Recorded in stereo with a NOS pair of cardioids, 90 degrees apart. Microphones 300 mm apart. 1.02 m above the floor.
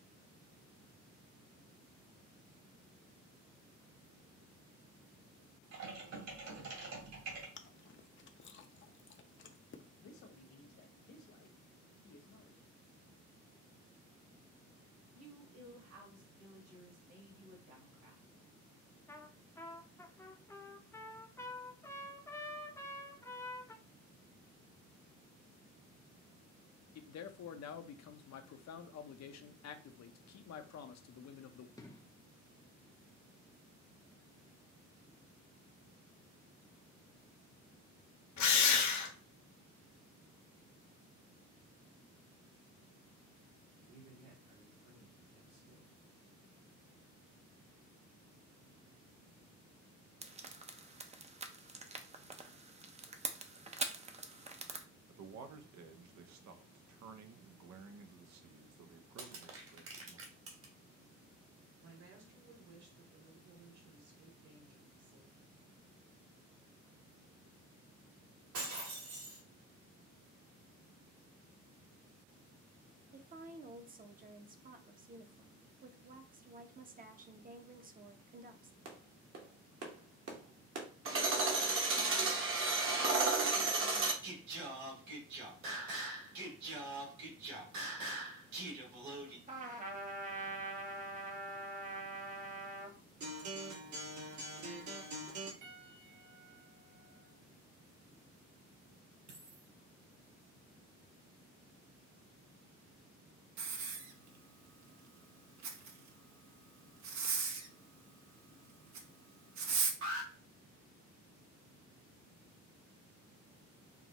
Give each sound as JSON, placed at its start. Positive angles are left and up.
{"t": 5.7, "sound": "typing on a keyboard", "azimuth_deg": -60, "distance_m": 2.5}
{"t": 7.6, "sound": "chewing", "azimuth_deg": 40, "distance_m": 0.6}
{"t": 10.0, "sound": "a man speaking", "azimuth_deg": 65, "distance_m": 1.3}
{"t": 15.1, "sound": "a woman speaking", "azimuth_deg": -55, "distance_m": 1.8}
{"t": 19.1, "sound": "a trumpet", "azimuth_deg": 10, "distance_m": 0.6}
{"t": 26.9, "sound": "a man speaking", "azimuth_deg": 65, "distance_m": 0.7}
{"t": 31.8, "sound": "an explosion", "azimuth_deg": 10, "distance_m": 0.8}
{"t": 38.4, "sound": "a drill", "azimuth_deg": 70, "distance_m": 1.1}
{"t": 43.8, "sound": "a man speaking", "azimuth_deg": -65, "distance_m": 2.0}
{"t": 50.2, "sound": "frying", "azimuth_deg": -25, "distance_m": 0.6}
{"t": 55.1, "sound": "a man speaking", "azimuth_deg": -70, "distance_m": 0.7}
{"t": 59.2, "sound": "crushing", "azimuth_deg": -50, "distance_m": 1.5}
{"t": 61.8, "sound": "a woman speaking", "azimuth_deg": -65, "distance_m": 2.5}
{"t": 68.5, "sound": "breaking glass", "azimuth_deg": -70, "distance_m": 2.0}
{"t": 73.1, "sound": "a woman speaking", "azimuth_deg": -30, "distance_m": 0.8}
{"t": 78.8, "sound": "a clap", "azimuth_deg": -55, "distance_m": 1.5}
{"t": 81.0, "sound": "hammering", "azimuth_deg": -45, "distance_m": 1.2}
{"t": 84.2, "sound": "singing", "azimuth_deg": -65, "distance_m": 3.0}
{"t": 89.5, "sound": "a trumpet", "azimuth_deg": -25, "distance_m": 1.2}
{"t": 93.2, "sound": "a guitar", "azimuth_deg": -70, "distance_m": 1.7}
{"t": 95.6, "sound": "a piano", "azimuth_deg": -70, "distance_m": 2.5}
{"t": 99.3, "sound": "a dropped coin", "azimuth_deg": -70, "distance_m": 3.0}
{"t": 103.6, "sound": "a hiss", "azimuth_deg": -65, "distance_m": 0.9}
{"t": 110.0, "sound": "an alarm", "azimuth_deg": -70, "distance_m": 2.0}